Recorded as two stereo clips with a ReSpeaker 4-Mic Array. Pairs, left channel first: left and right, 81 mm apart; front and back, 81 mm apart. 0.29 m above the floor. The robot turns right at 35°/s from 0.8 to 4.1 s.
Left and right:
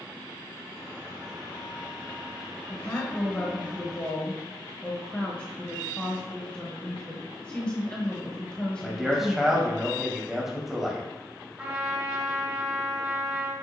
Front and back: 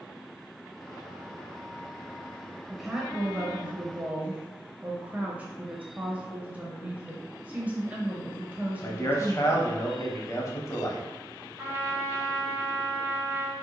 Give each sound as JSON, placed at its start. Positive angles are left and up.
{"t": 2.7, "sound": "a woman speaking", "azimuth_deg": 95, "distance_m": 1.1}
{"t": 8.8, "sound": "a man speaking", "azimuth_deg": -10, "distance_m": 1.1}
{"t": 11.6, "sound": "a trumpet", "azimuth_deg": -150, "distance_m": 1.9}